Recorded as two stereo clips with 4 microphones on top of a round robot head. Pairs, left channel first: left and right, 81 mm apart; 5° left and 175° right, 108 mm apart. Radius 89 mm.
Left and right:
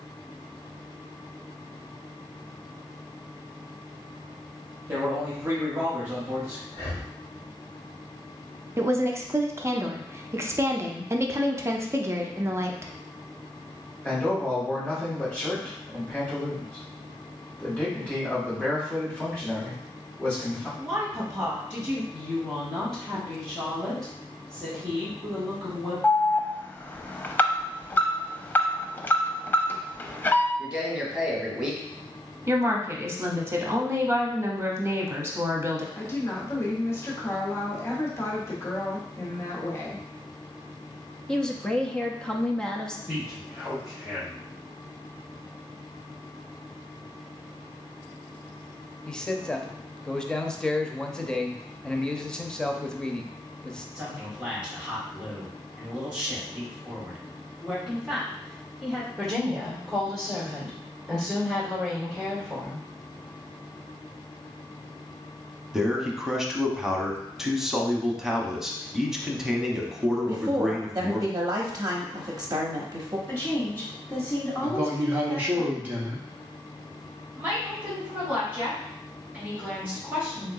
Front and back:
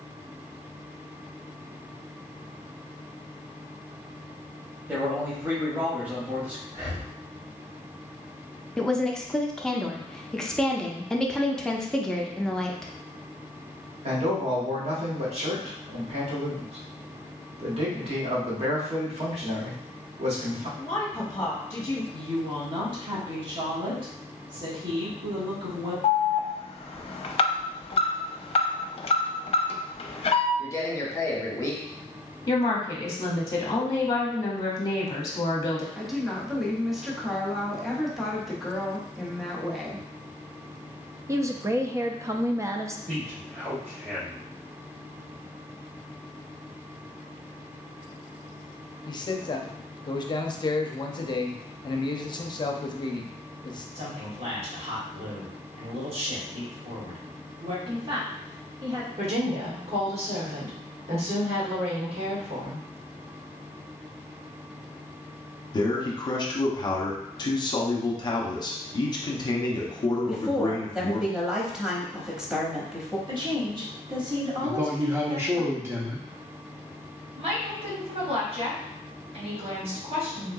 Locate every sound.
4.9 s a man speaking: 125° right, 1.2 m
6.7 s breathing: 115° left, 1.6 m
8.8 s a woman speaking: 80° right, 0.6 m
14.0 s a man speaking: 165° left, 1.9 m
20.8 s a woman speaking: 35° right, 1.3 m
22.1 s a woman speaking: 170° left, 1.7 m
26.0 s an alarm: 25° left, 0.7 m
30.6 s a man speaking: 25° right, 1.2 m
32.5 s a woman speaking: 50° right, 1.0 m
36.0 s a woman speaking: 95° left, 1.2 m
41.3 s a woman speaking: 160° left, 0.6 m
43.1 s a man speaking: 175° right, 2 m
49.1 s a man speaking: 15° left, 0.7 m
54.0 s a man speaking: 170° right, 1.7 m
57.9 s a woman speaking: 175° right, 1.3 m
59.2 s a woman speaking: straight behind, 1.8 m
65.7 s a man speaking: 10° right, 0.9 m
70.3 s a woman speaking: 100° right, 0.8 m
73.3 s a woman speaking: 145° left, 1.6 m
74.6 s a man speaking: 140° right, 0.7 m
77.4 s a woman speaking: 160° right, 1.7 m